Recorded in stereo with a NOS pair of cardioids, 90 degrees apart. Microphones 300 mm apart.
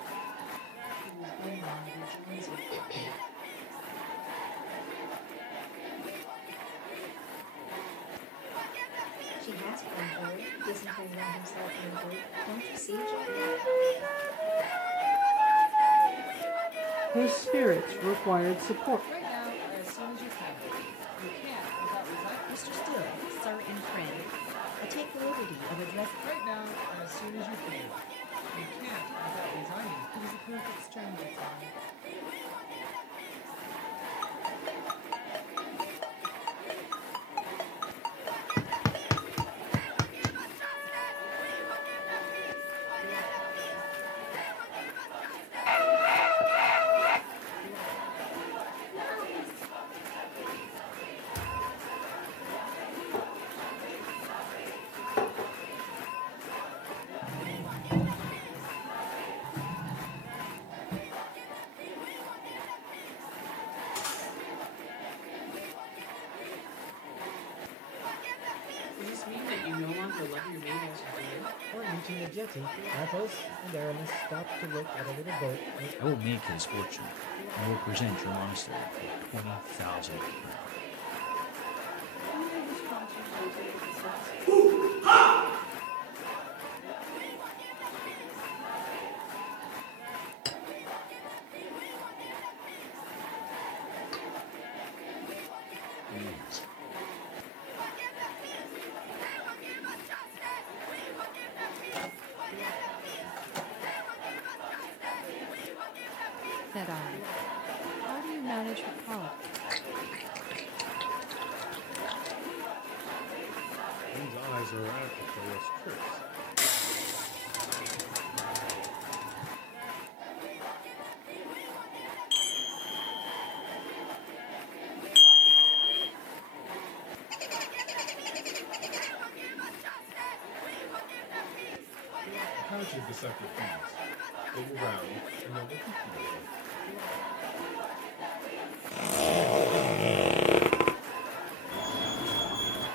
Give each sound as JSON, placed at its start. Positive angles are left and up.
{"t": 1.1, "sound": "a woman speaking", "azimuth_deg": 55, "distance_m": 3.0}
{"t": 2.7, "sound": "a cough", "azimuth_deg": 70, "distance_m": 4.5}
{"t": 9.4, "sound": "a woman speaking", "azimuth_deg": 55, "distance_m": 3.5}
{"t": 12.9, "sound": "a flute", "azimuth_deg": 0, "distance_m": 1.0}
{"t": 17.1, "sound": "a woman speaking", "azimuth_deg": 5, "distance_m": 1.2}
{"t": 19.1, "sound": "a woman speaking", "azimuth_deg": 60, "distance_m": 2.5}
{"t": 22.5, "sound": "a woman speaking", "azimuth_deg": 50, "distance_m": 1.0}
{"t": 26.2, "sound": "a woman speaking", "azimuth_deg": 35, "distance_m": 2.0}
{"t": 30.1, "sound": "a woman speaking", "azimuth_deg": 45, "distance_m": 1.4}
{"t": 34.2, "sound": "a ringtone", "azimuth_deg": 10, "distance_m": 1.3}
{"t": 38.6, "sound": "hammering", "azimuth_deg": 10, "distance_m": 0.8}
{"t": 40.6, "sound": "a flute", "azimuth_deg": 45, "distance_m": 1.3}
{"t": 45.7, "sound": "a scream", "azimuth_deg": 55, "distance_m": 1.9}
{"t": 48.9, "sound": "a child speaking", "azimuth_deg": 45, "distance_m": 3.0}
{"t": 51.4, "sound": "a thud", "azimuth_deg": 55, "distance_m": 3.0}
{"t": 53.1, "sound": "a clink", "azimuth_deg": 35, "distance_m": 1.9}
{"t": 57.2, "sound": "a sliding door", "azimuth_deg": 10, "distance_m": 1.6}
{"t": 64.0, "sound": "breaking glass", "azimuth_deg": 70, "distance_m": 4.0}
{"t": 69.0, "sound": "a woman speaking", "azimuth_deg": 60, "distance_m": 3.5}
{"t": 71.7, "sound": "a man speaking", "azimuth_deg": 0, "distance_m": 1.3}
{"t": 76.0, "sound": "a man speaking", "azimuth_deg": 60, "distance_m": 0.7}
{"t": 82.3, "sound": "a woman speaking", "azimuth_deg": 65, "distance_m": 3.5}
{"t": 84.5, "sound": "a shout", "azimuth_deg": -65, "distance_m": 1.5}
{"t": 90.5, "sound": "a clink", "azimuth_deg": 50, "distance_m": 2.5}
{"t": 96.1, "sound": "a man speaking", "azimuth_deg": 55, "distance_m": 2.5}
{"t": 101.8, "sound": "a microwave", "azimuth_deg": 5, "distance_m": 1.4}
{"t": 106.7, "sound": "a woman speaking", "azimuth_deg": 0, "distance_m": 0.7}
{"t": 109.4, "sound": "chewing", "azimuth_deg": 5, "distance_m": 0.8}
{"t": 114.1, "sound": "a man speaking", "azimuth_deg": 30, "distance_m": 0.8}
{"t": 116.6, "sound": "frying", "azimuth_deg": 40, "distance_m": 0.6}
{"t": 122.3, "sound": "a chime", "azimuth_deg": 50, "distance_m": 0.8}
{"t": 127.3, "sound": "a bird", "azimuth_deg": 30, "distance_m": 0.7}
{"t": 132.6, "sound": "a man speaking", "azimuth_deg": 40, "distance_m": 2.5}
{"t": 138.9, "sound": "a zipper", "azimuth_deg": 25, "distance_m": 0.9}
{"t": 141.7, "sound": "a fire alarm", "azimuth_deg": 65, "distance_m": 4.0}